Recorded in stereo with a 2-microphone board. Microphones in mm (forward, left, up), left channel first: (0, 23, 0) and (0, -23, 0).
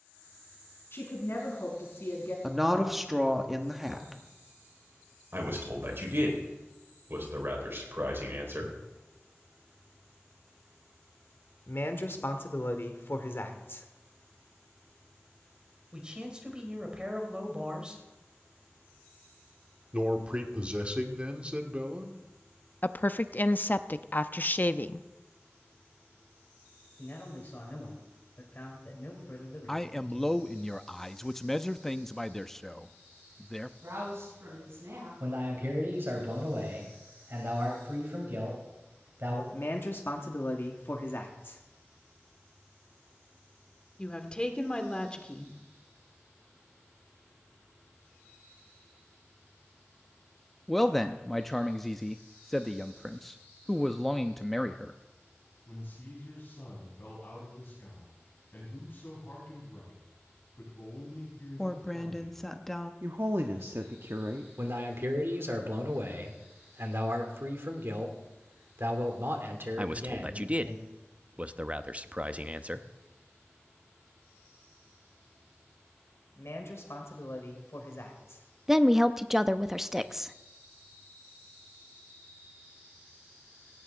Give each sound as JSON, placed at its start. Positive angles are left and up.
{"t": 0.9, "sound": "a woman speaking", "side_deg": 65, "distance_m": 6.0}
{"t": 2.4, "sound": "a woman speaking", "side_deg": -5, "distance_m": 1.3}
{"t": 5.3, "sound": "a man speaking", "side_deg": -55, "distance_m": 3.5}
{"t": 11.7, "sound": "a man speaking", "side_deg": 55, "distance_m": 1.8}
{"t": 15.9, "sound": "a man speaking", "side_deg": -20, "distance_m": 3.0}
{"t": 19.9, "sound": "a man speaking", "side_deg": -25, "distance_m": 1.7}
{"t": 22.8, "sound": "a woman speaking", "side_deg": 40, "distance_m": 0.6}
{"t": 27.0, "sound": "a man speaking", "side_deg": 45, "distance_m": 3.0}
{"t": 29.7, "sound": "a man speaking", "side_deg": 5, "distance_m": 0.5}
{"t": 33.8, "sound": "a woman speaking", "side_deg": -80, "distance_m": 6.5}
{"t": 35.2, "sound": "a man speaking", "side_deg": -55, "distance_m": 3.0}
{"t": 39.5, "sound": "a man speaking", "side_deg": 55, "distance_m": 1.3}
{"t": 44.0, "sound": "a woman speaking", "side_deg": 20, "distance_m": 1.8}
{"t": 50.7, "sound": "a man speaking", "side_deg": 0, "distance_m": 0.5}
{"t": 55.7, "sound": "a man speaking", "side_deg": 50, "distance_m": 4.5}
{"t": 61.6, "sound": "a woman speaking", "side_deg": 10, "distance_m": 1.2}
{"t": 63.0, "sound": "a woman speaking", "side_deg": -60, "distance_m": 0.9}
{"t": 64.6, "sound": "a man speaking", "side_deg": -60, "distance_m": 2.5}
{"t": 69.8, "sound": "a man speaking", "side_deg": -30, "distance_m": 0.7}
{"t": 76.4, "sound": "a man speaking", "side_deg": 75, "distance_m": 3.5}
{"t": 78.7, "sound": "a woman speaking", "side_deg": -5, "distance_m": 0.6}